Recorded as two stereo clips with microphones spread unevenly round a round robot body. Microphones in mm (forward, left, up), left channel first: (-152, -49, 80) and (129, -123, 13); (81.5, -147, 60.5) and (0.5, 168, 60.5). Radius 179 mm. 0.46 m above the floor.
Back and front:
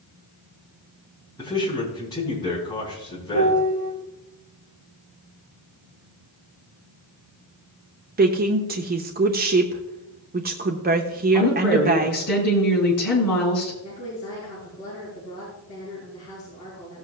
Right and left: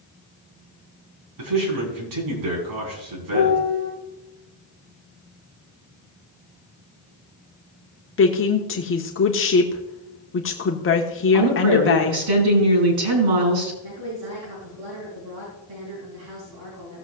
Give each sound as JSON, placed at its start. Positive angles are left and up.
{"t": 1.4, "sound": "a man speaking", "azimuth_deg": 85, "distance_m": 4.5}
{"t": 3.3, "sound": "a piano", "azimuth_deg": 60, "distance_m": 5.5}
{"t": 8.2, "sound": "a woman speaking", "azimuth_deg": -40, "distance_m": 1.0}
{"t": 11.3, "sound": "a woman speaking", "azimuth_deg": 115, "distance_m": 4.5}
{"t": 13.8, "sound": "a woman speaking", "azimuth_deg": 90, "distance_m": 5.0}